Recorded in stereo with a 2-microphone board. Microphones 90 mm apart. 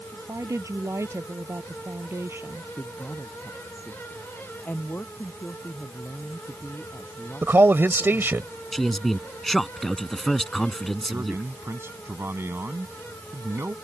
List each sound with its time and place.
0.1 s a woman speaking: 35° right (ahead or behind); by 2.7 s 25° right (ahead or behind)
2.8 s a woman speaking: 25° left (ahead or behind)
7.4 s a man speaking: 30° right (ahead or behind)
8.7 s a man speaking: 5° left (ahead or behind)
11.1 s a man speaking: 30° right (ahead or behind)